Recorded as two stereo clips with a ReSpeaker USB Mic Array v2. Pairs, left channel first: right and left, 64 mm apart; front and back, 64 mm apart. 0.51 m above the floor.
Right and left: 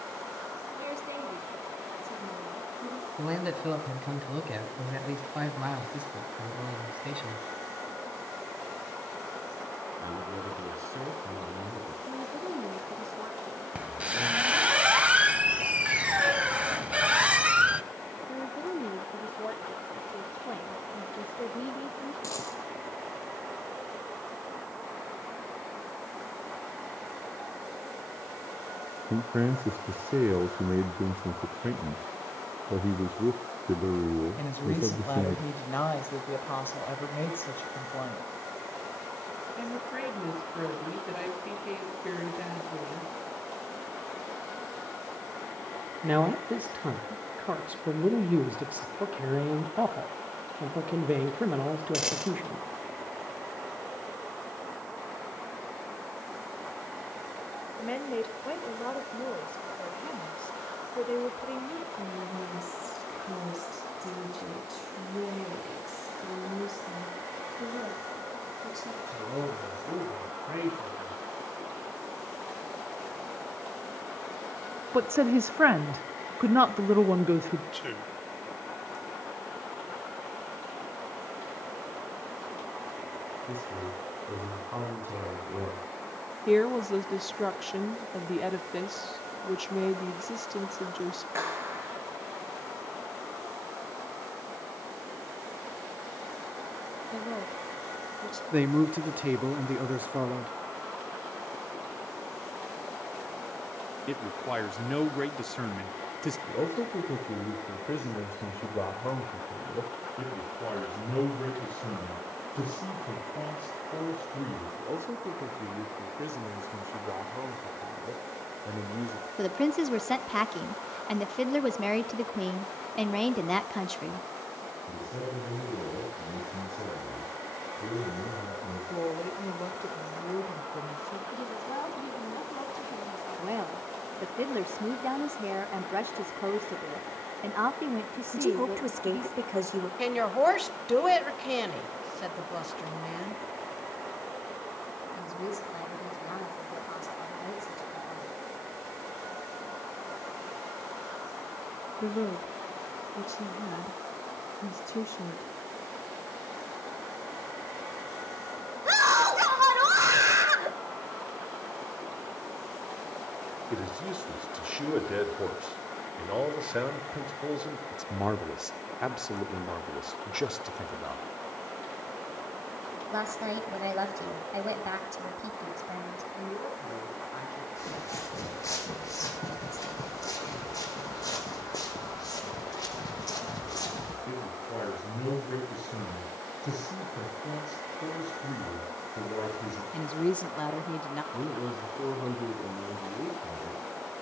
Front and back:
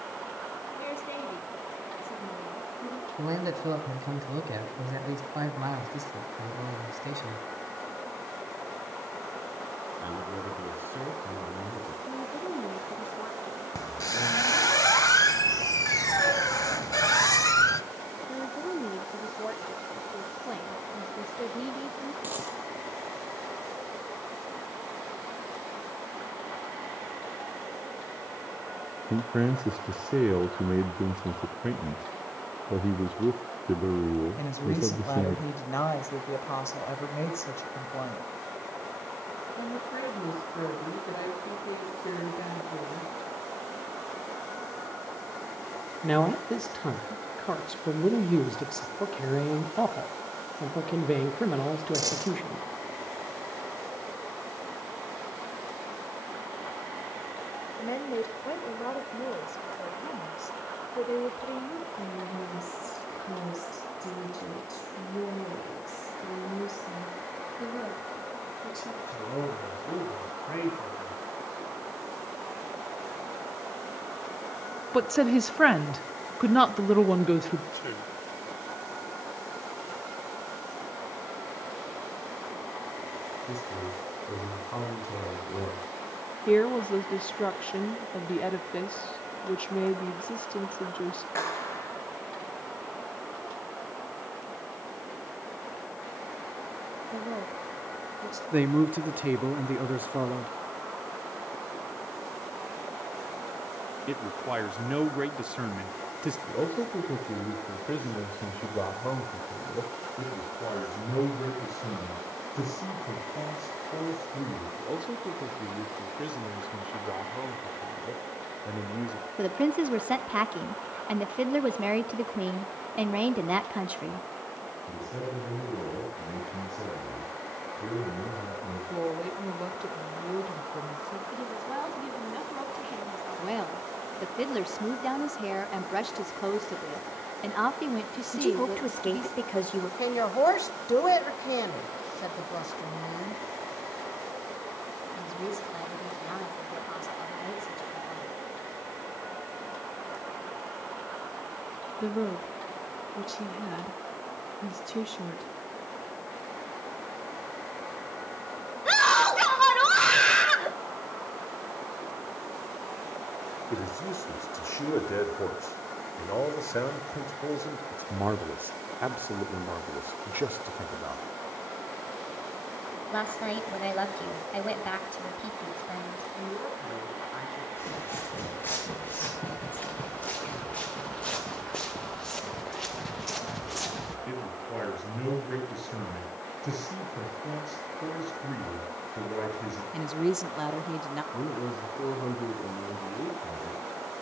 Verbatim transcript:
The land that Philip had come to look at was at least five miles distant from the Orleans station. I would rather be a serf than a noble. He was living in a pretty smart town. There was little need for the swart gypsy to explain, as they stood knee-deep in the field. Saint Francis de Sales, who made Vincent's acquaintance while he was with de Bérulle, in his recent letter he denies that the apostle ever made such a complaint. I'm afraid, Miss Brodie, that I've behaved very badly. Now at this time, carts were little used except for carrying offal and for conveying criminals to execution. The men made quite a lot of noise with their hammers, for they were putting wood. A west coast Phoenix, very exclusive. What? It is to Lord remove and pray for her. But said his friend, could not the little one go through too? History is an appalling tale of war. Here was the destruction of the edifice which made the existence of Joseph. The rope, which... They moved to the table and the others followed. It requires no great discernment to... She also took a few youthful prisoners whom she brought home from Toul. It requires no great discernment to see from whence forest grew. She also took a few youthful prisoners whom she brought home from Toul, and the music. So the princes were sent packing, and the fiddler was married to the queen, and reigned in that country. The seventh in the war in eighteen seventy. William now has made... Well, Leighton left it waiting for me. It isn't well to give him enough rope to hang himself. Well, the fiddler smoothed down his hair and brushed his clothes a bit, and off they went to see... Did you hope to escape it because you were... Can your horse do it, or can he? Said the blustering man. In his recent letter he denies that the apostle ever made such a complaint. The rope, which he had, was too short. It is useless to shoe a dead horse. In all the sound principles and... It's marvelous, absolutely marvelous, just to think about. Last night, when I left you, I went back to repeat the experiment. In your place, I should... It requires no great discernment to see from whence Horace Greeley derived his... In his recent letter, he did not... When it was the four hundred ninety-eighth night,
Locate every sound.
0.8 s a woman speaking: 50° left, 4 m
3.2 s a man speaking: 160° left, 3 m
10.0 s a man speaking: 125° left, 5.5 m
12.1 s a woman speaking: 55° left, 4 m
13.8 s a squeak: 20° left, 1.0 m
18.3 s a woman speaking: 65° right, 1.1 m
22.2 s a dropped coin: 120° right, 2.5 m
29.1 s a man speaking: 115° left, 1.0 m
34.4 s a woman speaking: 40° right, 2 m
39.6 s a woman speaking: 5° left, 8.5 m
46.0 s a man speaking: 65° left, 1.3 m
51.9 s a dropped coin: 170° left, 4 m
57.8 s a woman speaking: 20° right, 2 m
61.9 s a woman speaking: 5° left, 4.5 m
67.6 s a woman speaking: 85° left, 9 m
69.1 s a man speaking: 50° left, 8 m
74.9 s a woman speaking: 85° left, 0.9 m
77.7 s a man speaking: straight ahead, 1.3 m
83.5 s a man speaking: 40° left, 4.5 m
86.5 s a woman speaking: 5° left, 0.8 m
91.3 s a clap: 45° left, 8.5 m
97.1 s a woman speaking: 170° right, 2 m
98.5 s a man speaking: 135° left, 0.8 m
104.1 s a man speaking: 155° right, 0.8 m
106.5 s a man speaking: 55° right, 2 m
110.2 s a man speaking: 30° right, 8.5 m
114.8 s a man speaking: 115° left, 1.8 m
119.4 s a woman speaking: 165° right, 1.0 m
124.9 s a man speaking: 80° right, 8.5 m
128.9 s a woman speaking: 105° right, 1.7 m
131.3 s a woman speaking: 100° right, 4.5 m
133.4 s a woman speaking: 95° left, 1.3 m
138.3 s a woman speaking: 60° left, 1.7 m
140.0 s a woman speaking: straight ahead, 1.8 m
145.2 s a woman speaking: 80° right, 3 m
152.0 s a woman speaking: 95° right, 1.1 m
158.8 s a scream: 70° left, 2 m
163.7 s a man speaking: 20° left, 2 m
167.9 s a man speaking: 165° left, 1.4 m
173.1 s a woman speaking: 65° left, 3.5 m
176.3 s a woman speaking: 90° right, 8.5 m
177.8 s footsteps: 50° right, 6 m; by 184.2 s 90° right, 4.5 m
184.3 s a man speaking: 90° right, 9 m
189.9 s a woman speaking: 110° right, 0.6 m
191.3 s a man speaking: straight ahead, 4.5 m